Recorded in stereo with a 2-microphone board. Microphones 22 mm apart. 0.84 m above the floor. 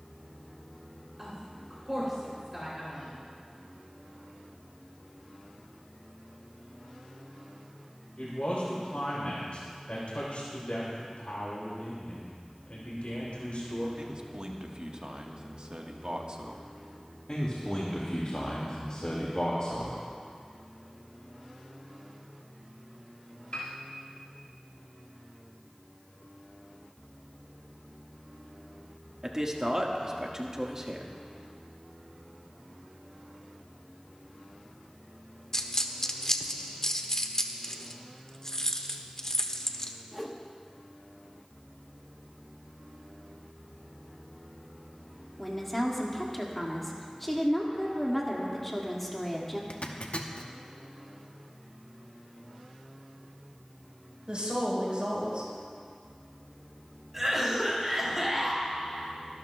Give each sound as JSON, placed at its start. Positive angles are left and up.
{"t": 1.2, "sound": "a woman speaking", "side_deg": -15, "distance_m": 2.5}
{"t": 8.2, "sound": "a man speaking", "side_deg": 80, "distance_m": 3.5}
{"t": 14.0, "sound": "a man speaking", "side_deg": -45, "distance_m": 1.1}
{"t": 17.3, "sound": "a man speaking", "side_deg": 55, "distance_m": 1.7}
{"t": 23.5, "sound": "a piano", "side_deg": 60, "distance_m": 4.0}
{"t": 29.2, "sound": "a man speaking", "side_deg": -30, "distance_m": 1.4}
{"t": 35.5, "sound": "a dropped coin", "side_deg": 25, "distance_m": 0.7}
{"t": 40.1, "sound": "a whoosh", "side_deg": -5, "distance_m": 1.1}
{"t": 45.4, "sound": "a woman speaking", "side_deg": 5, "distance_m": 1.9}
{"t": 49.7, "sound": "a zipper", "side_deg": 80, "distance_m": 0.9}
{"t": 54.3, "sound": "a woman speaking", "side_deg": -50, "distance_m": 4.5}
{"t": 57.1, "sound": "a cough", "side_deg": -15, "distance_m": 4.0}